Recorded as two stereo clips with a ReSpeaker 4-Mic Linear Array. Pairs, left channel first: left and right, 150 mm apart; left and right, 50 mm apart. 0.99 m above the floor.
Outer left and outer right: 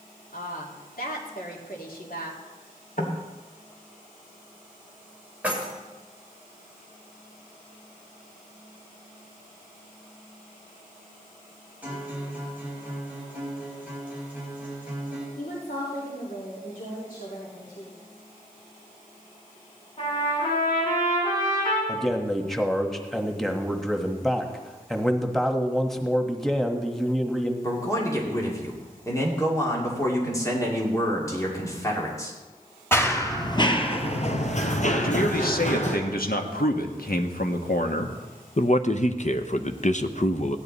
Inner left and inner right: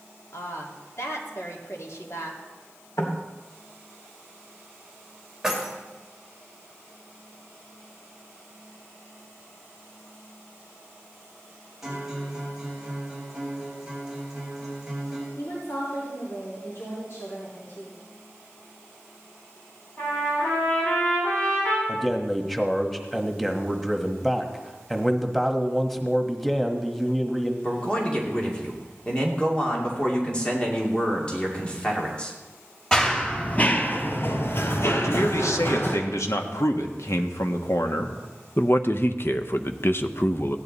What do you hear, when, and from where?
0.3 s a woman speaking: 75° left (ahead or behind), 2.5 m
3.0 s knocking: 70° left (ahead or behind), 2 m
5.4 s keys jangling: 10° right (ahead or behind), 2.5 m
11.8 s a guitar: 10° right (ahead or behind), 5 m
15.4 s a woman speaking: 70° left (ahead or behind), 3 m
20.0 s a trumpet: 35° left (ahead or behind), 7 m
21.9 s a man speaking: centre (ahead or behind), 1.3 m
27.6 s a man speaking: 20° left (ahead or behind), 2.5 m
32.9 s running footsteps: 15° left (ahead or behind), 1.9 m; by 36.0 s 50° left (ahead or behind), 2.5 m
35.0 s a man speaking: 80° left, 1.2 m
38.6 s a man speaking: 50° left (ahead or behind), 0.7 m